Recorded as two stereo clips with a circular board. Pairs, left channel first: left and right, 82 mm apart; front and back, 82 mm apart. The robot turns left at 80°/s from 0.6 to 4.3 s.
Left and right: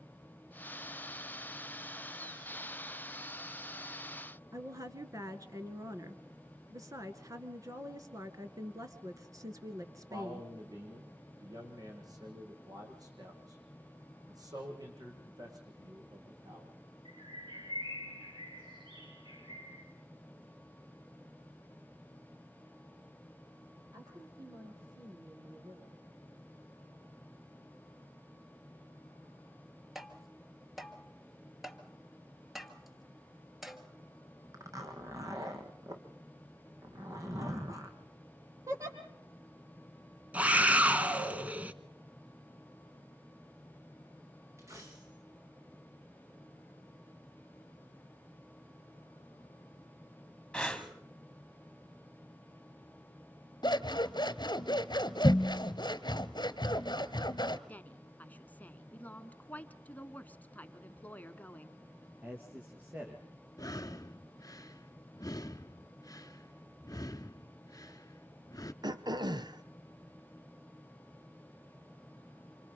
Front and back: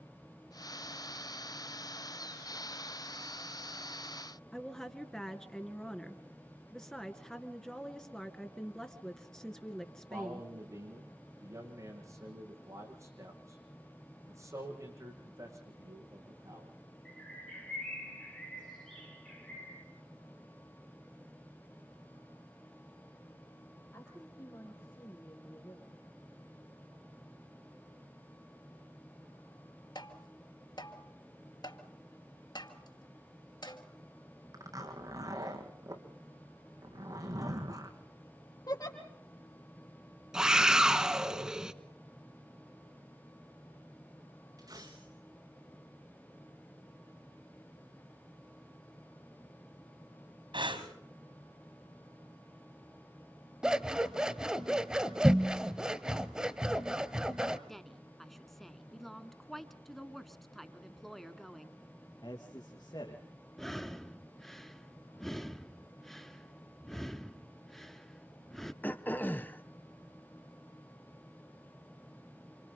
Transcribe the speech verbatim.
I will have your badge and your honor. Besides, having the jolliest lark I've been blessed with since we licked Spain. Following the dinghy, the young man ascended a flight of steps, and so entered the vestibule of the palace. I think you might see me in the villa. Steady, I should say, belonged quite to the worst type of employer going. As this is said it.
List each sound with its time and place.
4.5 s a woman speaking: 80° right, 2 m
10.1 s a man speaking: 130° right, 7.5 m
17.1 s a bird: 80° right, 8 m
23.9 s a woman speaking: 50° right, 5 m
29.9 s tapping: straight ahead, 2.0 m
34.5 s a zipper: 135° right, 3.5 m
38.7 s a giggle: 40° right, 5 m
40.3 s a scream: 115° right, 1.1 m
44.6 s a dropped coin: 140° right, 4.5 m
50.5 s breathing: 175° left, 3 m
53.6 s scissors: 100° left, 1.0 m
57.7 s a woman speaking: 85° left, 1.2 m
62.2 s a man speaking: 25° right, 2.5 m
63.6 s breathing: 85° left, 0.8 m
68.8 s throat clearing: 65° right, 0.9 m